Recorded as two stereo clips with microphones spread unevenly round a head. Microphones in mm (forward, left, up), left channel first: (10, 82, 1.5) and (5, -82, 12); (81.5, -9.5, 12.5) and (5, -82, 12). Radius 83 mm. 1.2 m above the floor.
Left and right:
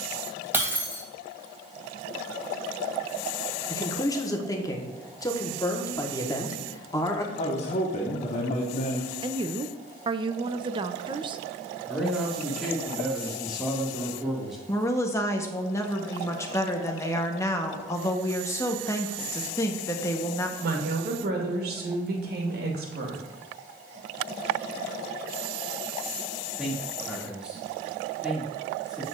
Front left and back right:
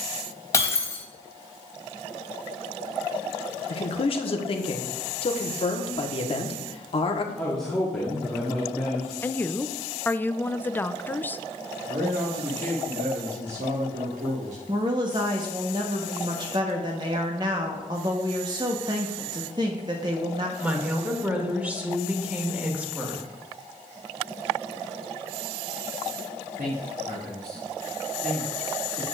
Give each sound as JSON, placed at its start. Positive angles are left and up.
{"t": 0.5, "sound": "breaking glass", "azimuth_deg": -15, "distance_m": 2.5}
{"t": 3.7, "sound": "a man speaking", "azimuth_deg": 25, "distance_m": 1.1}
{"t": 7.3, "sound": "a man speaking", "azimuth_deg": 130, "distance_m": 1.0}
{"t": 9.2, "sound": "a woman speaking", "azimuth_deg": -30, "distance_m": 0.5}
{"t": 11.9, "sound": "a man speaking", "azimuth_deg": 180, "distance_m": 1.8}
{"t": 14.7, "sound": "a woman speaking", "azimuth_deg": 160, "distance_m": 0.9}
{"t": 20.6, "sound": "a woman speaking", "azimuth_deg": -60, "distance_m": 2.0}
{"t": 26.6, "sound": "a man speaking", "azimuth_deg": 180, "distance_m": 2.0}